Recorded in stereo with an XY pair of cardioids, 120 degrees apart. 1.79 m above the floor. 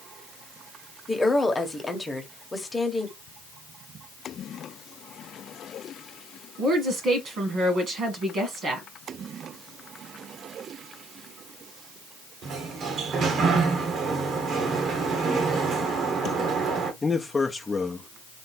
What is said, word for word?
The Earl, as he entered, was standing... Words escaped from her which had to be guessed at. In the first row,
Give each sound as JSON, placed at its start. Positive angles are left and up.
{"t": 1.1, "sound": "a woman speaking", "azimuth_deg": 15, "distance_m": 1.2}
{"t": 6.6, "sound": "a woman speaking", "azimuth_deg": -55, "distance_m": 1.8}
{"t": 12.4, "sound": "a sliding door", "azimuth_deg": -55, "distance_m": 1.4}
{"t": 17.0, "sound": "a man speaking", "azimuth_deg": 15, "distance_m": 0.8}